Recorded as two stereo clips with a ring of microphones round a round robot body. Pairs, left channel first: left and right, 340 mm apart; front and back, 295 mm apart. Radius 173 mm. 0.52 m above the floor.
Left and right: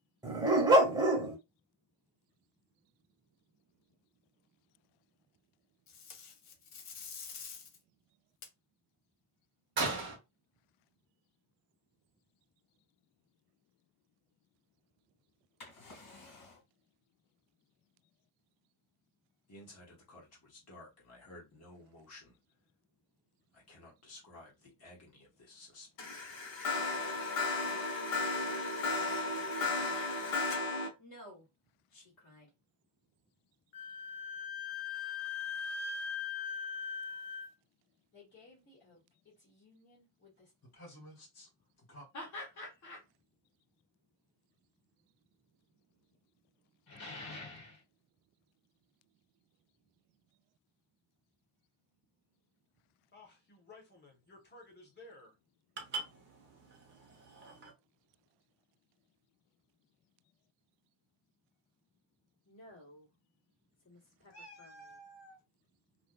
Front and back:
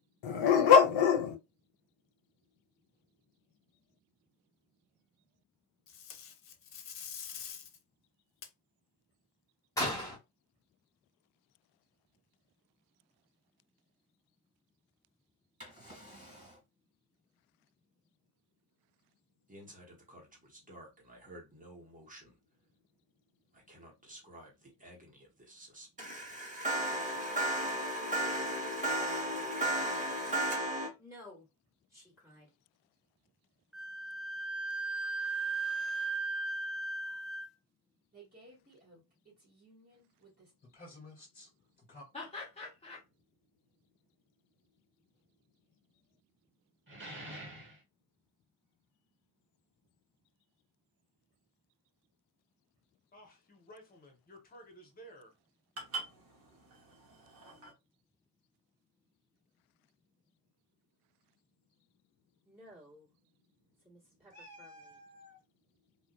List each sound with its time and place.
0.2 s a dog barking: 10° right, 0.5 m
5.9 s tape being pulled: 45° left, 0.6 m
9.8 s a door slam: 70° right, 0.9 m
15.6 s a drawer: 115° left, 1.7 m
19.5 s a man speaking: 125° left, 1.1 m
26.0 s a chime: 115° left, 1.1 m
31.0 s a woman speaking: 100° left, 1.5 m
33.7 s a flute: 90° left, 0.7 m
38.1 s a woman speaking: 135° left, 1.4 m
40.6 s a man speaking: 50° left, 1.6 m
42.1 s laughter: 65° left, 1.1 m
46.9 s a door slam: 130° left, 1.2 m
53.1 s a man speaking: 45° left, 0.9 m
55.8 s dishes clattering: 145° right, 0.7 m
62.5 s a woman speaking: 100° left, 1.6 m
64.3 s a cat meowing: 115° left, 1.6 m